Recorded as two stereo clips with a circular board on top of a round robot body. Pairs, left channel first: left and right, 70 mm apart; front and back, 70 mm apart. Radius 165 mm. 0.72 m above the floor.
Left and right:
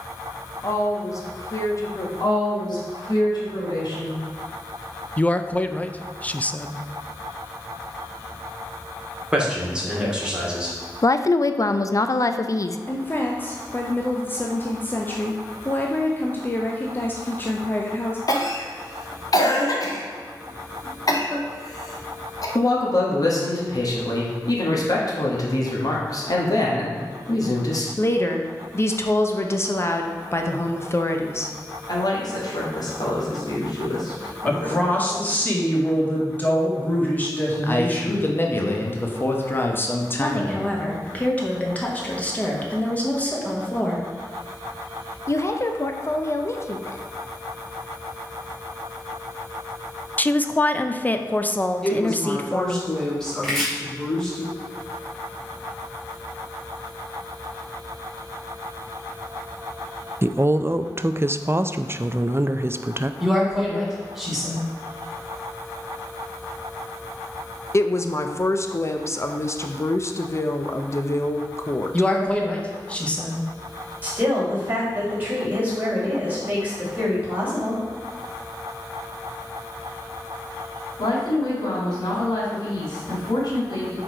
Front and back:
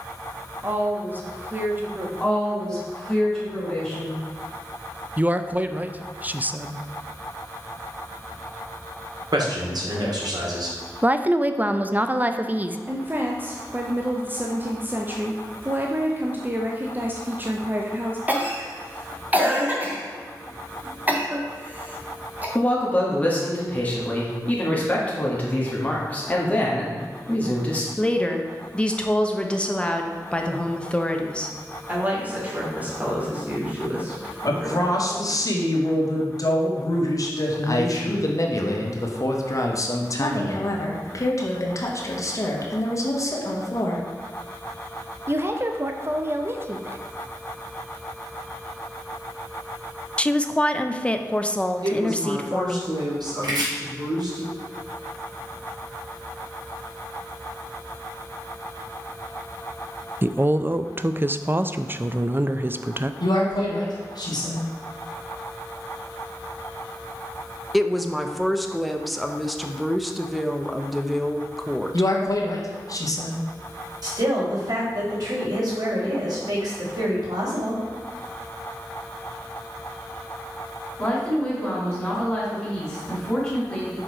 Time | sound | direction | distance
0.6 | a woman speaking | 125° left | 1.4 m
2.2 | a woman speaking | 85° left | 3.5 m
5.2 | a man speaking | 140° left | 0.6 m
9.3 | a man speaking | 165° right | 2 m
11.0 | a woman speaking | 120° left | 0.6 m
12.9 | a woman speaking | 135° left | 1.0 m
18.3 | a cough | 115° left | 2 m
22.6 | a man speaking | 70° left | 1.7 m
28.0 | a woman speaking | 65° left | 1.1 m
31.9 | a woman speaking | 115° left | 2.5 m
34.5 | a woman speaking | 25° left | 1.9 m
37.6 | a man speaking | 35° left | 1.0 m
40.2 | a woman speaking | 25° left | 1.6 m
45.3 | a woman speaking | 130° left | 0.8 m
50.2 | a woman speaking | 55° left | 0.7 m
51.8 | a woman speaking | 170° left | 2.5 m
53.4 | chopping | 175° left | 3.5 m
60.2 | a woman speaking | 130° right | 0.5 m
63.2 | a man speaking | 10° right | 2 m
67.7 | a woman speaking | 90° left | 0.8 m
71.9 | a man speaking | 20° left | 1.4 m
74.0 | a woman speaking | 155° right | 3.5 m
81.0 | a woman speaking | 75° left | 3.5 m